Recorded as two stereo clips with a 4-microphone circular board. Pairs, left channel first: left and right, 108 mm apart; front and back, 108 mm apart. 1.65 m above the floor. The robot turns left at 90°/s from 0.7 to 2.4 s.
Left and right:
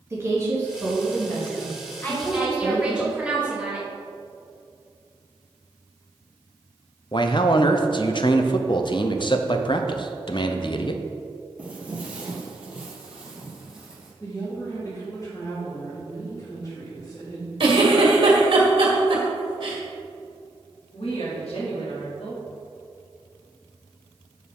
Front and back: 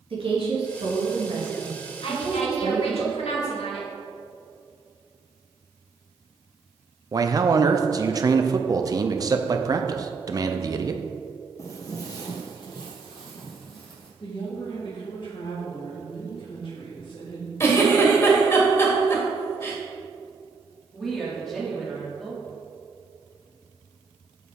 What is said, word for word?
The gaseous solid investment. I can't hear Rachel pronouncing that. Why, how on earth do you train a football team except by practice? Demanded the idiot. The younger and before traveler in middle country said it. We are the genuine article.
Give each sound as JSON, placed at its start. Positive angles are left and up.
{"t": 0.1, "sound": "a woman speaking", "azimuth_deg": -155, "distance_m": 3.0}
{"t": 2.0, "sound": "a woman speaking", "azimuth_deg": 25, "distance_m": 2.5}
{"t": 7.1, "sound": "a man speaking", "azimuth_deg": 130, "distance_m": 0.7}
{"t": 11.6, "sound": "footsteps", "azimuth_deg": -25, "distance_m": 1.9}
{"t": 14.2, "sound": "a woman speaking", "azimuth_deg": 35, "distance_m": 3.5}
{"t": 17.6, "sound": "a giggle", "azimuth_deg": -60, "distance_m": 2.0}
{"t": 20.9, "sound": "a woman speaking", "azimuth_deg": 85, "distance_m": 3.0}